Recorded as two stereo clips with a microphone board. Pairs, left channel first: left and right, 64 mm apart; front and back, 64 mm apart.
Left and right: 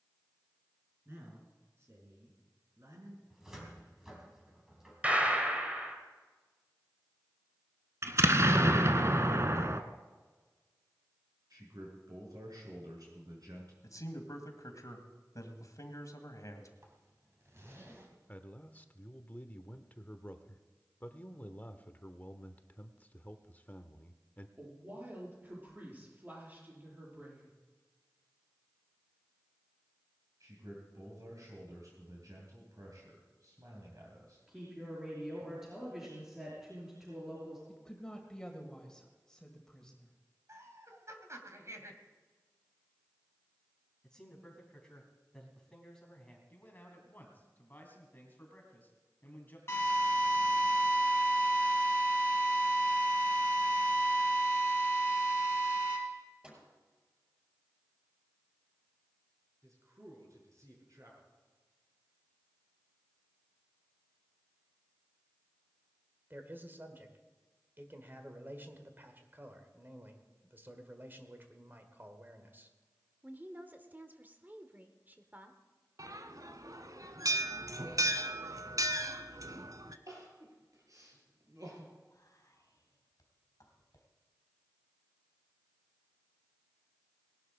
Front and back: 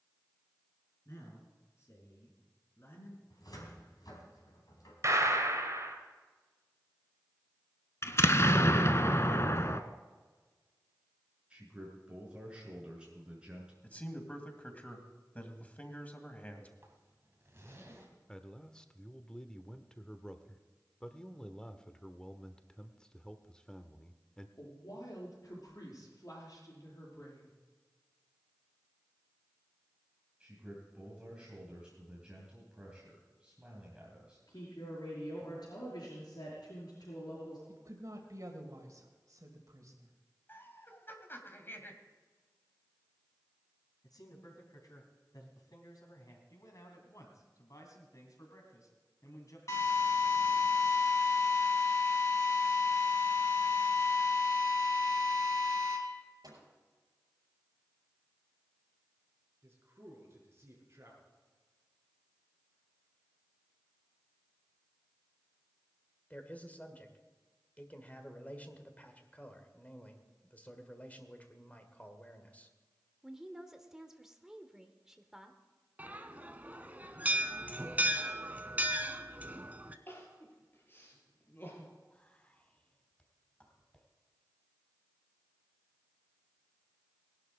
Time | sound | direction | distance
1.1 | a man speaking | 40° right | 5.5 m
3.3 | a cupboard door | 10° right | 4 m
5.0 | a gunshot | 155° right | 2 m
8.0 | an explosion | 45° right | 1.0 m
11.5 | a man speaking | 105° right | 6.5 m
13.8 | a man speaking | 65° left | 2 m
16.8 | a zipper | 130° right | 3 m
18.3 | a man speaking | 65° left | 0.9 m
24.6 | a woman speaking | 30° right | 8 m
30.4 | a man speaking | 105° right | 3.5 m
34.5 | a woman speaking | 10° right | 5.5 m
37.7 | a woman speaking | 170° left | 2 m
40.5 | laughter | 55° right | 2.5 m
44.0 | a man speaking | 10° left | 4 m
46.5 | a man speaking | 30° left | 2.5 m
49.7 | a drill | 40° left | 4 m
56.4 | a microwave | 165° right | 6 m
59.6 | a man speaking | 125° right | 6.5 m
66.3 | a man speaking | 55° right | 1.8 m
73.2 | a woman speaking | 105° right | 1.3 m
76.0 | a bell | 115° right | 0.9 m
80.1 | crying | 55° right | 4 m
82.1 | whispering | 70° left | 3 m